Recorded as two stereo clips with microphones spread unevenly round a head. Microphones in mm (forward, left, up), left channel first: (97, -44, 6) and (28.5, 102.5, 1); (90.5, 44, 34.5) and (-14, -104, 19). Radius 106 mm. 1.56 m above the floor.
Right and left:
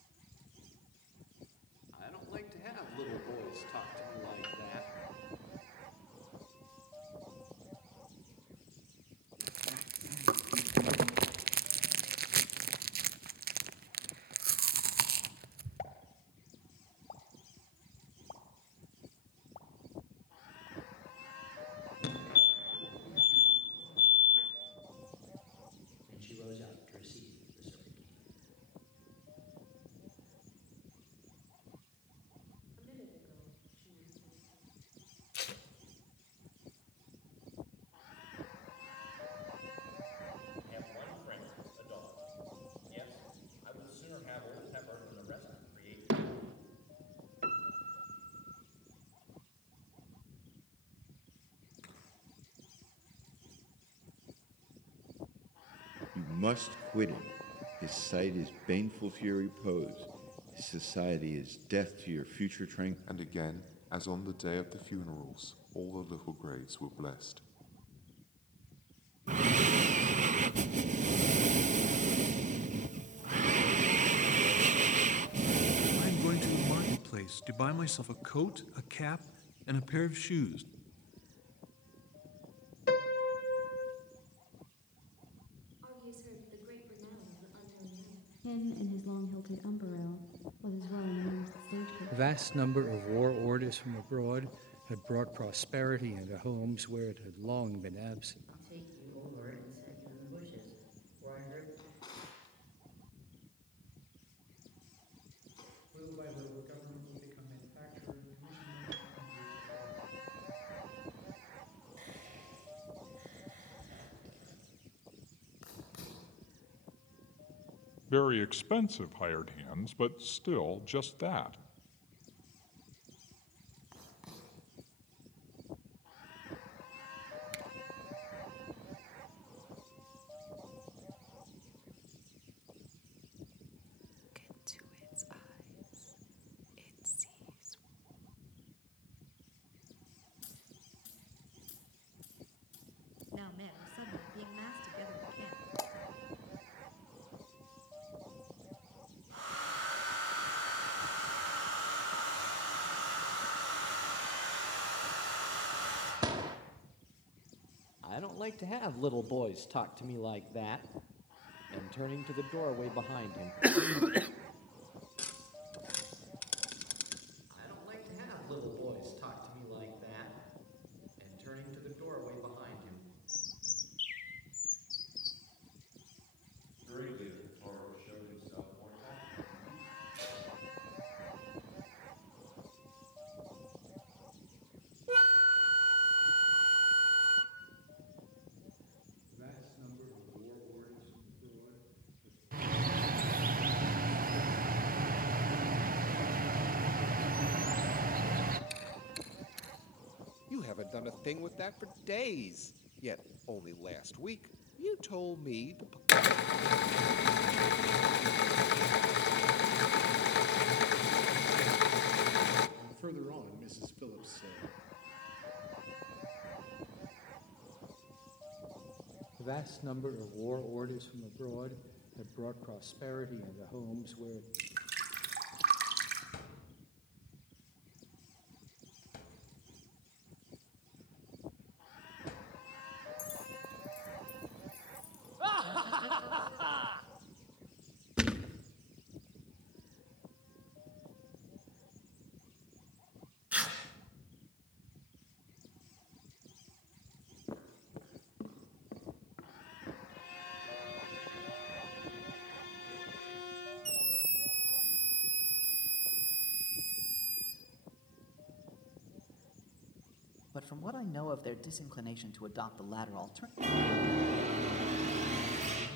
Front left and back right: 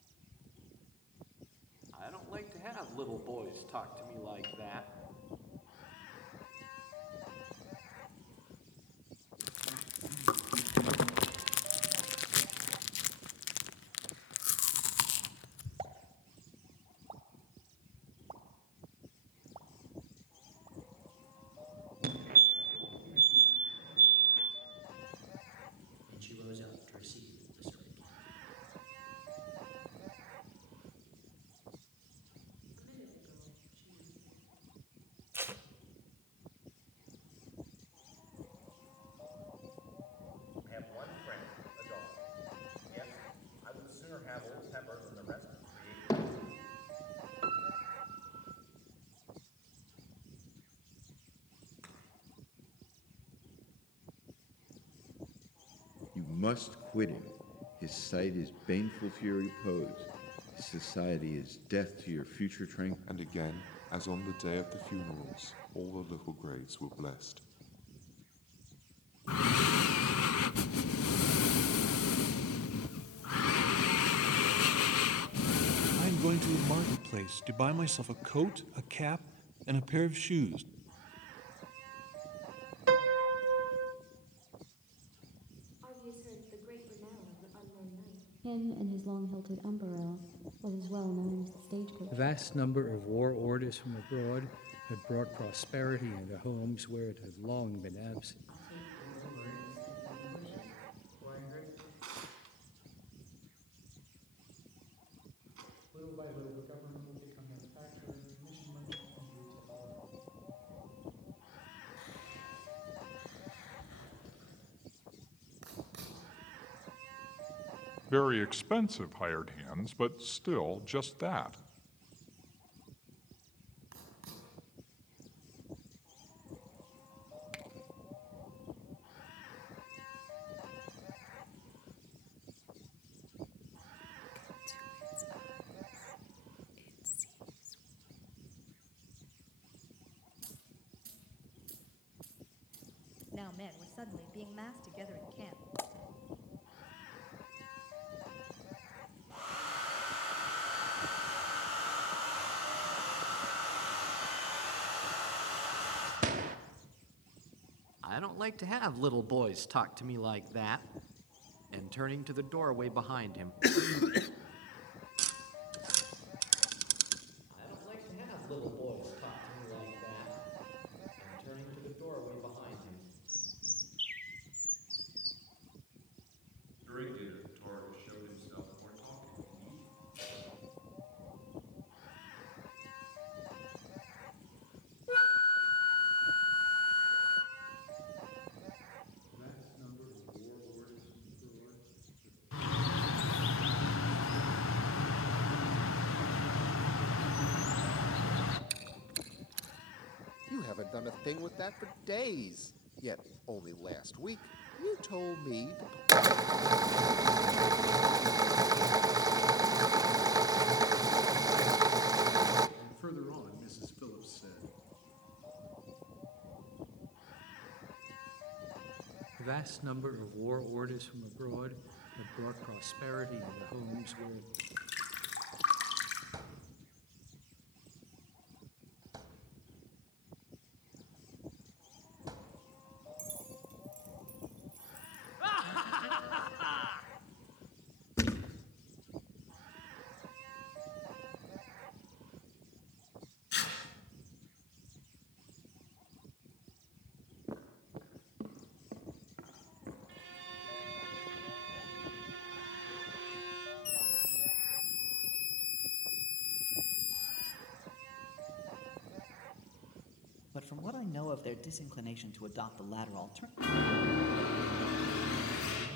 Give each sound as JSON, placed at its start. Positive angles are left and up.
{"t": 1.9, "sound": "a man speaking", "azimuth_deg": -45, "distance_m": 4.0}
{"t": 4.4, "sound": "a piano", "azimuth_deg": 30, "distance_m": 1.8}
{"t": 9.4, "sound": "chewing", "azimuth_deg": 90, "distance_m": 0.8}
{"t": 15.8, "sound": "a pop", "azimuth_deg": -75, "distance_m": 1.7}
{"t": 22.0, "sound": "a fire alarm", "azimuth_deg": -95, "distance_m": 2.5}
{"t": 26.1, "sound": "a man speaking", "azimuth_deg": -150, "distance_m": 5.5}
{"t": 32.8, "sound": "a woman speaking", "azimuth_deg": -150, "distance_m": 7.5}
{"t": 35.3, "sound": "tape being pulled", "azimuth_deg": -45, "distance_m": 1.3}
{"t": 40.7, "sound": "a man speaking", "azimuth_deg": -20, "distance_m": 9.5}
{"t": 46.1, "sound": "hammering", "azimuth_deg": 130, "distance_m": 1.8}
{"t": 47.4, "sound": "a piano", "azimuth_deg": 170, "distance_m": 0.6}
{"t": 51.8, "sound": "chopping", "azimuth_deg": -50, "distance_m": 9.0}
{"t": 56.1, "sound": "a man speaking", "azimuth_deg": 90, "distance_m": 0.7}
{"t": 63.1, "sound": "a man speaking", "azimuth_deg": -5, "distance_m": 1.2}
{"t": 69.3, "sound": "breathing", "azimuth_deg": 70, "distance_m": 0.6}
{"t": 76.0, "sound": "a man speaking", "azimuth_deg": -75, "distance_m": 0.6}
{"t": 82.9, "sound": "a piano", "azimuth_deg": -115, "distance_m": 1.2}
{"t": 85.8, "sound": "a woman speaking", "azimuth_deg": 150, "distance_m": 5.0}
{"t": 88.4, "sound": "a woman speaking", "azimuth_deg": -60, "distance_m": 1.7}
{"t": 92.1, "sound": "a man speaking", "azimuth_deg": 95, "distance_m": 0.5}
{"t": 98.5, "sound": "a man speaking", "azimuth_deg": 85, "distance_m": 6.5}
{"t": 101.8, "sound": "a drawer", "azimuth_deg": -135, "distance_m": 4.0}
{"t": 105.9, "sound": "a man speaking", "azimuth_deg": 165, "distance_m": 6.5}
{"t": 108.9, "sound": "a piano", "azimuth_deg": 145, "distance_m": 1.1}
{"t": 112.0, "sound": "whispering", "azimuth_deg": 75, "distance_m": 7.0}
{"t": 115.6, "sound": "writing", "azimuth_deg": -100, "distance_m": 8.5}
{"t": 118.1, "sound": "a man speaking", "azimuth_deg": -30, "distance_m": 0.6}
{"t": 123.9, "sound": "writing", "azimuth_deg": -160, "distance_m": 6.0}
{"t": 127.5, "sound": "a finger snap", "azimuth_deg": 145, "distance_m": 1.1}
{"t": 134.3, "sound": "whispering", "azimuth_deg": 30, "distance_m": 0.8}
{"t": 140.4, "sound": "a dropped coin", "azimuth_deg": -85, "distance_m": 7.0}
{"t": 143.3, "sound": "a woman speaking", "azimuth_deg": 145, "distance_m": 2.0}
{"t": 145.8, "sound": "a pop", "azimuth_deg": -10, "distance_m": 1.2}
{"t": 149.3, "sound": "a hair dryer", "azimuth_deg": 145, "distance_m": 9.5}
{"t": 156.2, "sound": "a gunshot", "azimuth_deg": 180, "distance_m": 1.4}
{"t": 158.0, "sound": "a man speaking", "azimuth_deg": -130, "distance_m": 0.7}
{"t": 163.6, "sound": "a cough", "azimuth_deg": 35, "distance_m": 1.1}
{"t": 165.2, "sound": "tapping", "azimuth_deg": -150, "distance_m": 1.1}
{"t": 167.5, "sound": "a man speaking", "azimuth_deg": 115, "distance_m": 6.5}
{"t": 173.3, "sound": "a bird", "azimuth_deg": -25, "distance_m": 1.1}
{"t": 176.9, "sound": "a man speaking", "azimuth_deg": -140, "distance_m": 9.5}
{"t": 180.1, "sound": "tape being pulled", "azimuth_deg": 110, "distance_m": 8.5}
{"t": 185.1, "sound": "a flute", "azimuth_deg": 90, "distance_m": 1.1}
{"t": 189.3, "sound": "a man speaking", "azimuth_deg": 95, "distance_m": 4.0}
{"t": 192.5, "sound": "a bird", "azimuth_deg": 80, "distance_m": 1.2}
{"t": 198.7, "sound": "chewing", "azimuth_deg": -155, "distance_m": 2.5}
{"t": 200.5, "sound": "a man speaking", "azimuth_deg": -15, "distance_m": 0.7}
{"t": 206.1, "sound": "a drill", "azimuth_deg": -55, "distance_m": 0.8}
{"t": 212.8, "sound": "a man speaking", "azimuth_deg": 80, "distance_m": 2.0}
{"t": 219.4, "sound": "a man speaking", "azimuth_deg": -135, "distance_m": 1.2}
{"t": 224.5, "sound": "dripping", "azimuth_deg": 95, "distance_m": 3.0}
{"t": 226.3, "sound": "a thud", "azimuth_deg": -55, "distance_m": 2.5}
{"t": 233.2, "sound": "keys jangling", "azimuth_deg": -80, "distance_m": 5.5}
{"t": 235.4, "sound": "laughter", "azimuth_deg": 50, "distance_m": 1.1}
{"t": 238.2, "sound": "a thud", "azimuth_deg": 35, "distance_m": 1.0}
{"t": 243.5, "sound": "tearing paper", "azimuth_deg": 35, "distance_m": 5.0}
{"t": 247.5, "sound": "footsteps", "azimuth_deg": -65, "distance_m": 1.6}
{"t": 250.1, "sound": "a violin", "azimuth_deg": -110, "distance_m": 4.0}
{"t": 253.8, "sound": "a scream", "azimuth_deg": 65, "distance_m": 3.5}
{"t": 260.5, "sound": "a man speaking", "azimuth_deg": 0, "distance_m": 1.9}
{"t": 263.6, "sound": "a chime", "azimuth_deg": 70, "distance_m": 5.0}